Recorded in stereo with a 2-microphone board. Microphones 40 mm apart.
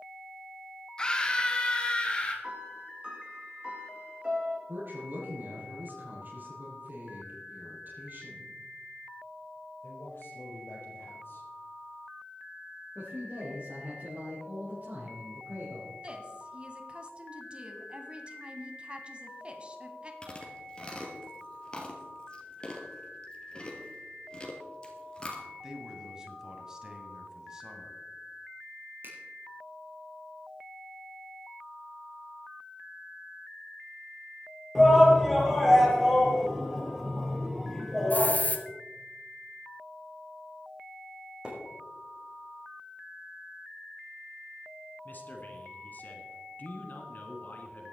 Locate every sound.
1.0 s a scream: 20° left (ahead or behind), 1.8 m; by 2.3 s 25° left (ahead or behind), 3 m
2.4 s a piano: 25° right (ahead or behind), 3 m
4.7 s a woman speaking: 50° right (ahead or behind), 6.5 m
9.8 s a man speaking: 75° left (ahead or behind), 5 m
12.9 s a man speaking: 45° right (ahead or behind), 5 m
16.0 s a woman speaking: 25° right (ahead or behind), 1.5 m
20.2 s chewing: 25° left (ahead or behind), 2.5 m
25.6 s a man speaking: 15° right (ahead or behind), 1.9 m
29.0 s a finger snap: 70° right (ahead or behind), 5 m
34.8 s a shout: 5° left (ahead or behind), 4.5 m
38.1 s a hiss: 40° left (ahead or behind), 1.1 m
41.4 s a splash: 20° right (ahead or behind), 6.5 m
45.0 s a man speaking: 55° left (ahead or behind), 2 m